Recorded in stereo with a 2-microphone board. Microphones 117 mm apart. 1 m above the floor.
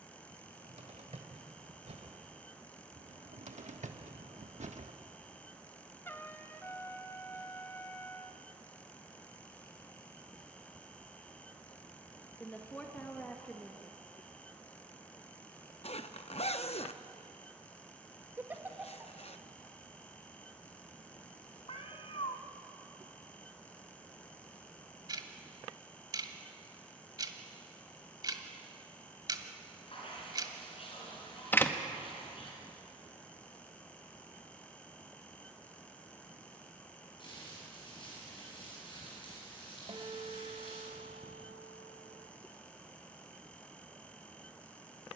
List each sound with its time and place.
0.3 s a cupboard door: 75° right (ahead or behind), 1.9 m
3.0 s a cupboard door: 85° right, 1.2 m
6.0 s a trumpet: 20° left (ahead or behind), 0.8 m
12.4 s a woman speaking: 10° left (ahead or behind), 1.3 m
15.8 s a zipper: 60° left (ahead or behind), 0.6 m
18.4 s a giggle: 15° right (ahead or behind), 1.4 m
21.7 s a cat meowing: 60° left (ahead or behind), 1.4 m
25.1 s ticking: 35° right (ahead or behind), 1.4 m
29.9 s dripping: 55° left (ahead or behind), 6 m
31.5 s a door slam: 20° left (ahead or behind), 1.1 m
37.2 s crumpling: 50° left (ahead or behind), 8 m
39.9 s a guitar: 50° right (ahead or behind), 1.8 m